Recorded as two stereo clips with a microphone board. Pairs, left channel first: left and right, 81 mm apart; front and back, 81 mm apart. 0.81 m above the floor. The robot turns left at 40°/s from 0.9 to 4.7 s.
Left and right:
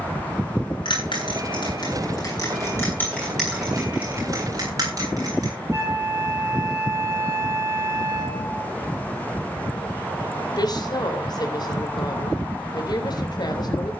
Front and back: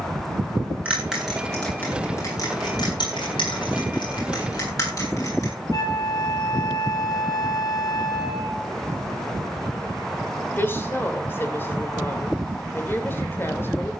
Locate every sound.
0.8 s a bell: 105° left, 8 m; by 5.5 s 45° right, 8 m
5.7 s a flute: 35° right, 5.5 m
10.6 s a woman speaking: 60° left, 3 m